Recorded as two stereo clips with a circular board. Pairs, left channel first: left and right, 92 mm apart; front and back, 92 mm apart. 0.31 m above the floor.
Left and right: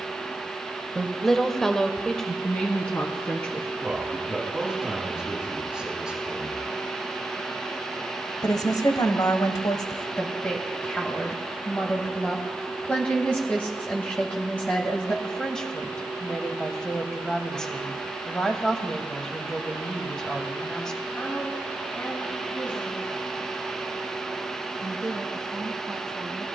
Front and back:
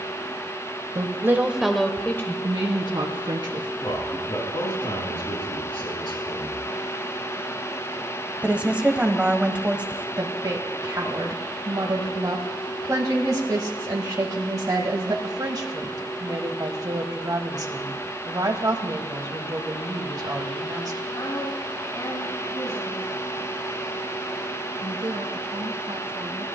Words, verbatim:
The little fellow pigeon who made me talk French with you. Well, the postman was with you, said Mister Thornton. But as Mister Dunbar went towards the big coward, muttered Bluff, clenching his fists and shaking his head as the French fleet, commanded by Philip Robinson, arrived off Midnight until the news already passed. Oh, and here's a little. And there upon the platform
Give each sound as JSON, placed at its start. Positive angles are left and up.
{"t": 0.9, "sound": "a woman speaking", "azimuth_deg": 175, "distance_m": 1.2}
{"t": 2.4, "sound": "a woman speaking", "azimuth_deg": 150, "distance_m": 2.5}
{"t": 3.8, "sound": "a man speaking", "azimuth_deg": -10, "distance_m": 5.0}
{"t": 8.4, "sound": "a woman speaking", "azimuth_deg": 110, "distance_m": 1.2}
{"t": 10.2, "sound": "a woman speaking", "azimuth_deg": 155, "distance_m": 1.8}
{"t": 15.2, "sound": "a woman speaking", "azimuth_deg": 170, "distance_m": 1.8}
{"t": 21.1, "sound": "a woman speaking", "azimuth_deg": 25, "distance_m": 3.0}
{"t": 24.8, "sound": "a woman speaking", "azimuth_deg": -170, "distance_m": 2.5}